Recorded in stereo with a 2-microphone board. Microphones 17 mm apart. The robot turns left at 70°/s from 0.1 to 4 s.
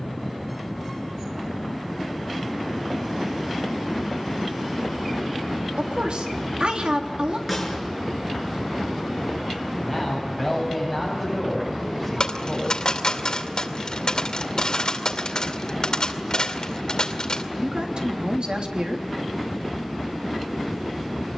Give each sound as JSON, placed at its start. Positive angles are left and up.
{"t": 5.8, "sound": "a woman speaking", "side_deg": -75, "distance_m": 3.5}
{"t": 7.5, "sound": "a snare drum", "side_deg": 0, "distance_m": 7.0}
{"t": 9.8, "sound": "a man speaking", "side_deg": 0, "distance_m": 9.0}
{"t": 12.2, "sound": "a dropped coin", "side_deg": 60, "distance_m": 2.5}
{"t": 17.5, "sound": "a man speaking", "side_deg": -70, "distance_m": 3.0}